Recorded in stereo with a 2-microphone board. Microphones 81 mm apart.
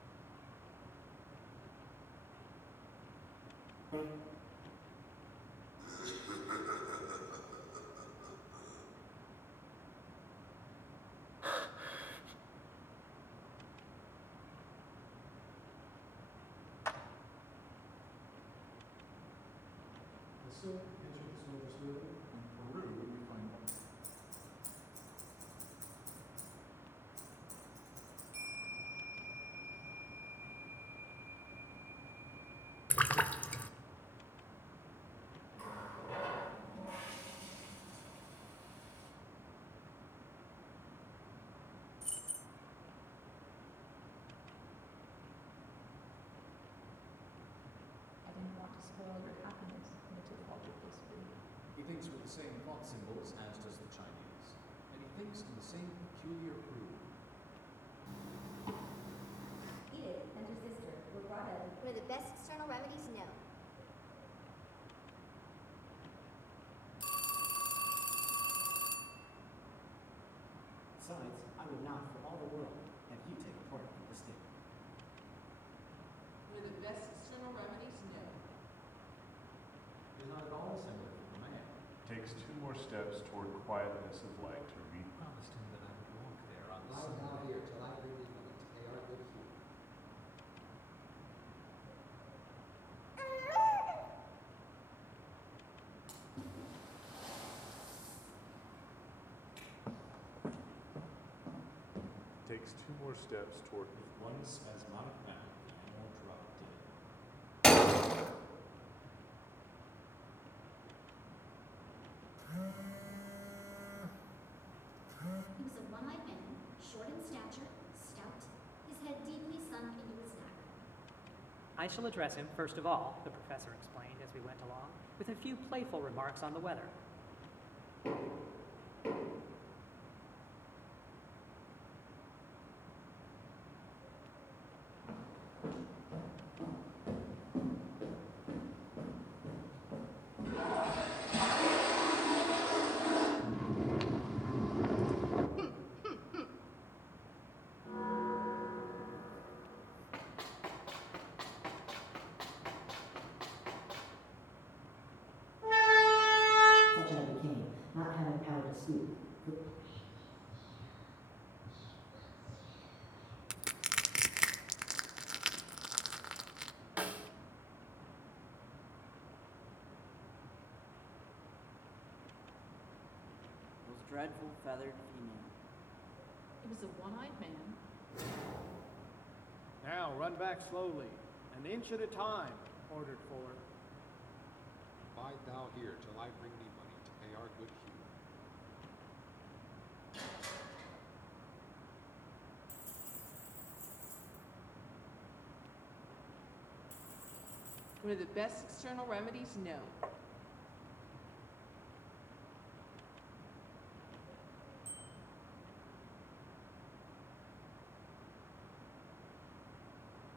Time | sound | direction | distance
3.9 | a bicycle bell | 55° right (ahead or behind) | 3 m
5.8 | laughter | 75° right (ahead or behind) | 4.5 m
11.4 | breathing | 20° right (ahead or behind) | 0.7 m
16.9 | a clap | 35° left (ahead or behind) | 1.1 m
20.4 | a man speaking | 50° right (ahead or behind) | 8 m
22.3 | a man speaking | 60° right (ahead or behind) | 2.5 m
23.7 | scissors | 45° right (ahead or behind) | 6 m
28.3 | a bell | 25° right (ahead or behind) | 6 m
32.9 | a splash | 20° left (ahead or behind) | 0.5 m
35.6 | a running tap | 20° left (ahead or behind) | 6.5 m
42.0 | keys jangling | 5° left (ahead or behind) | 0.5 m
48.2 | a woman speaking | 75° right (ahead or behind) | 3 m
51.8 | a man speaking | 45° right (ahead or behind) | 3 m
58.1 | a zipper | 50° right (ahead or behind) | 3.5 m
59.9 | a woman speaking | 35° right (ahead or behind) | 3 m
61.8 | a woman speaking | 35° left (ahead or behind) | 1.3 m
67.0 | a phone ringing | 70° left (ahead or behind) | 1.0 m
71.0 | a man speaking | 25° left (ahead or behind) | 4 m
76.5 | a woman speaking | 75° right (ahead or behind) | 5.5 m
80.2 | a man speaking | 50° right (ahead or behind) | 5 m
82.1 | a man speaking | 10° right (ahead or behind) | 2.5 m
85.2 | a man speaking | 20° left (ahead or behind) | 2 m
86.9 | a man speaking | 50° right (ahead or behind) | 8 m
93.2 | a baby crying | 25° left (ahead or behind) | 1.8 m
96.1 | a splash | 10° right (ahead or behind) | 6 m
99.9 | footsteps | 20° left (ahead or behind) | 0.8 m
102.5 | a man speaking | 40° left (ahead or behind) | 0.9 m
104.0 | a man speaking | 65° right (ahead or behind) | 3.5 m
107.6 | breaking glass | 10° left (ahead or behind) | 2.5 m
112.4 | a phone buzzing | 40° right (ahead or behind) | 1.6 m
115.6 | a woman speaking | 5° right (ahead or behind) | 6 m
121.8 | a man speaking | 25° right (ahead or behind) | 0.8 m
128.0 | knocking | 15° left (ahead or behind) | 9 m
135.0 | footsteps | 20° right (ahead or behind) | 6.5 m
140.4 | a toilet flushing | 30° right (ahead or behind) | 6 m
143.4 | snoring | centre (ahead or behind) | 1.0 m
145.6 | laughter | 5° right (ahead or behind) | 1.1 m
147.8 | a bell | 55° left (ahead or behind) | 1.5 m
150.1 | running footsteps | 20° left (ahead or behind) | 5 m
155.6 | a siren | 35° right (ahead or behind) | 7 m
156.9 | a man speaking | 25° right (ahead or behind) | 4 m
159.6 | whispering | 35° right (ahead or behind) | 5 m
163.5 | crushing | 10° right (ahead or behind) | 0.5 m
167.0 | a snare drum | 15° right (ahead or behind) | 0.7 m
173.9 | a man speaking | 20° right (ahead or behind) | 1.0 m
176.6 | a woman speaking | 15° right (ahead or behind) | 1.4 m
178.1 | a whoosh | 35° left (ahead or behind) | 4.5 m
179.8 | a man speaking | 20° left (ahead or behind) | 0.8 m
185.2 | a man speaking | 10° left (ahead or behind) | 1.0 m
190.1 | crushing | centre (ahead or behind) | 7.5 m
192.7 | keys jangling | 30° left (ahead or behind) | 7 m
198.0 | a woman speaking | 10° right (ahead or behind) | 0.7 m
200.0 | tapping | 30° right (ahead or behind) | 0.5 m
204.8 | a bicycle bell | 30° right (ahead or behind) | 8 m